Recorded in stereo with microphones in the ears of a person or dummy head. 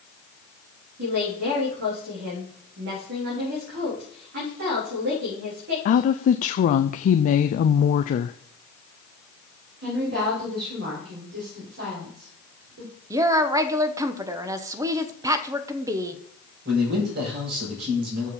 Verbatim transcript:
He lay very close to him, nestling under his coat, and fell to licking his face. Out of the trunk he made a mortar. Henry bowed to this remark in distant silence. "You're a regular comforter, and as sweet as patchwork can be." When they went to the house of the king's milk,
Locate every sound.
1.0 s a woman speaking: 60° right (ahead or behind), 4 m
5.8 s a woman speaking: 45° left (ahead or behind), 0.5 m
9.8 s a woman speaking: 70° right (ahead or behind), 4.5 m
13.1 s a woman speaking: 20° right (ahead or behind), 0.9 m
16.6 s a man speaking: 70° right (ahead or behind), 6.5 m